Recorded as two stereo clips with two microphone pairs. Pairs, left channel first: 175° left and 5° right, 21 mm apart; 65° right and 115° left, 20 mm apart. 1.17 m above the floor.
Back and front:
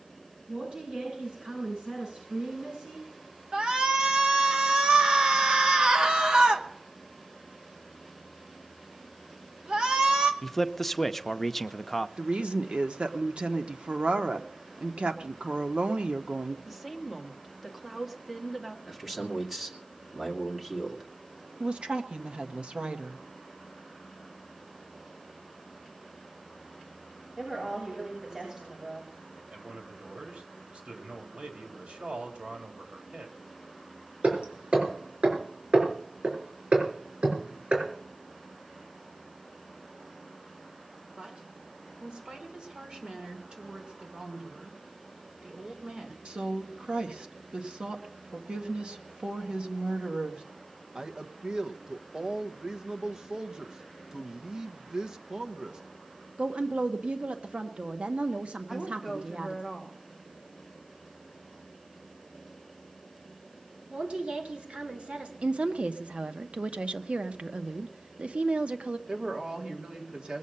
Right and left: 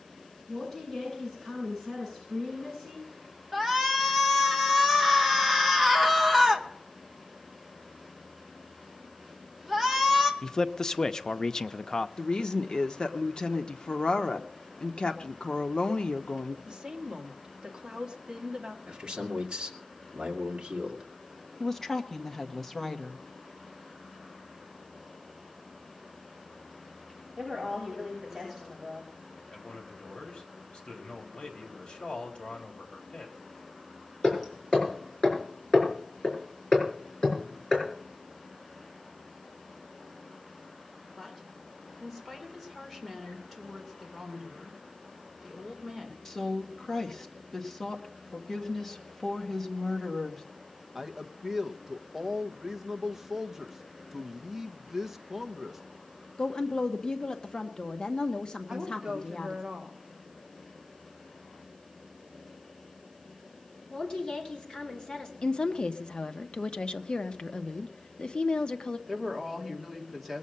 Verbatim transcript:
What do Yankees commonly set us free, Missy? He flipped the switch while reaching for the coffee. The reason is that Lieutenant Di Ferrara and Captain Corleone are going. At the same moment, the clouds thinned about... After some weeks, my wound healed. He was tracking the Headless Rider. They were all he really possessed in the world. At one of the doors stood an old lady with a shawl drawn over her head. But, in spite of his harsh manner towards the wrongdoer, the old man... So Christ besought forgiveness for his murderers. I appeal to all reasonable soldiers to lead this Congress. Go and blow the bugle at the front door, then they'll know something's happened to her at all. Won't the Yankees come and set us? In some cases, however, to which I shall hereafter allude, the females are colored. They were all he really possessed.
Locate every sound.
0.5 s a woman speaking: 20° left, 9.5 m
3.5 s a shout: 35° left, 2.5 m
10.4 s a man speaking: 105° right, 0.6 m
12.2 s a woman speaking: 20° right, 1.2 m
16.6 s a woman speaking: 70° left, 1.8 m
18.9 s a man speaking: 70° left, 2 m
21.6 s a woman speaking: 15° left, 1.5 m
27.4 s a woman speaking: 40° left, 7.5 m
29.5 s a man speaking: 15° right, 3 m
34.2 s hammering: 5° left, 5.5 m
41.2 s a woman speaking: 30° left, 4 m
46.2 s a woman speaking: 15° left, 2.0 m
51.0 s a man speaking: 45° left, 1.1 m
56.4 s a woman speaking: 10° right, 0.9 m
58.7 s a woman speaking: 70° left, 1.4 m
63.9 s a woman speaking: straight ahead, 3.5 m
65.4 s a woman speaking: 15° right, 0.8 m
69.1 s a woman speaking: 30° left, 3 m